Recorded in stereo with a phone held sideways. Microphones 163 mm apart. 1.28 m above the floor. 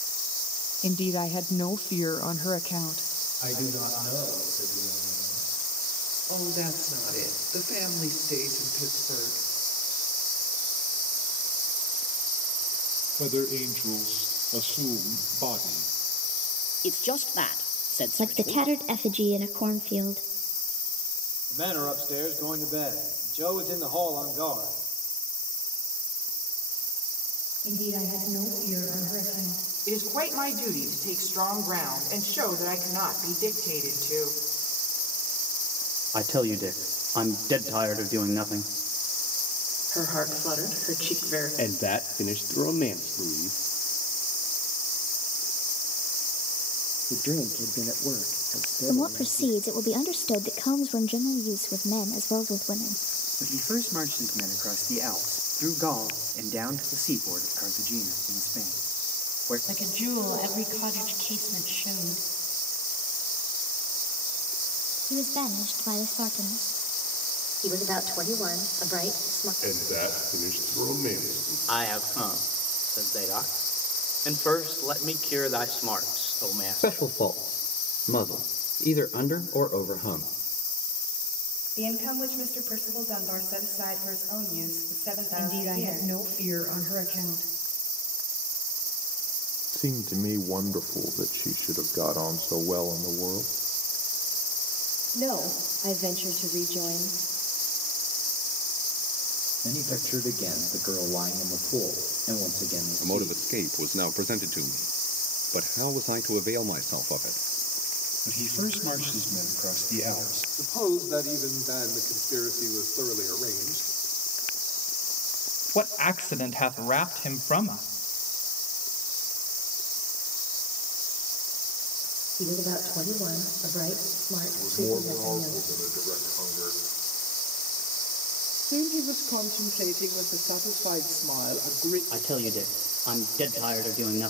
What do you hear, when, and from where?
0.8 s a woman speaking: 35° left (ahead or behind), 0.5 m
3.4 s a man speaking: 70° right (ahead or behind), 7.5 m
6.3 s a woman speaking: 85° right, 4 m
13.2 s a man speaking: 45° right (ahead or behind), 2.5 m
16.8 s a man speaking: 55° left (ahead or behind), 0.7 m
18.2 s a woman speaking: 50° right (ahead or behind), 0.7 m
21.5 s a man speaking: 35° right (ahead or behind), 3.5 m
27.6 s a woman speaking: 75° right (ahead or behind), 10 m
29.9 s a woman speaking: 25° right (ahead or behind), 5 m
36.1 s a man speaking: 30° right (ahead or behind), 1.1 m
39.9 s a woman speaking: 5° right (ahead or behind), 4.5 m
41.6 s a man speaking: 50° left (ahead or behind), 0.7 m
47.1 s a man speaking: 10° left (ahead or behind), 1.0 m
48.9 s a woman speaking: 35° left (ahead or behind), 0.6 m
53.4 s a man speaking: 15° right (ahead or behind), 1.7 m
59.7 s a woman speaking: 60° right (ahead or behind), 7.5 m
65.1 s a woman speaking: 35° right (ahead or behind), 1.5 m
67.6 s a woman speaking: 5° right (ahead or behind), 3 m
69.6 s a man speaking: 65° right (ahead or behind), 5.5 m
71.7 s a man speaking: centre (ahead or behind), 1.9 m
76.8 s a man speaking: 75° left (ahead or behind), 0.8 m
81.8 s a woman speaking: 50° right (ahead or behind), 7.5 m
85.4 s a woman speaking: 55° right (ahead or behind), 5 m
89.7 s a man speaking: 25° right (ahead or behind), 0.8 m
95.1 s a woman speaking: 50° right (ahead or behind), 5.5 m
99.6 s a man speaking: 30° right (ahead or behind), 3 m
103.0 s a man speaking: 75° right (ahead or behind), 0.5 m
108.2 s a man speaking: 60° right (ahead or behind), 6.5 m
110.5 s a man speaking: 20° right (ahead or behind), 3 m
115.8 s a man speaking: 55° left (ahead or behind), 1.0 m
122.4 s a woman speaking: 25° right (ahead or behind), 4.5 m
124.5 s a man speaking: 30° right (ahead or behind), 6 m
128.7 s a woman speaking: 75° right (ahead or behind), 2.5 m
132.1 s a man speaking: 45° right (ahead or behind), 2.0 m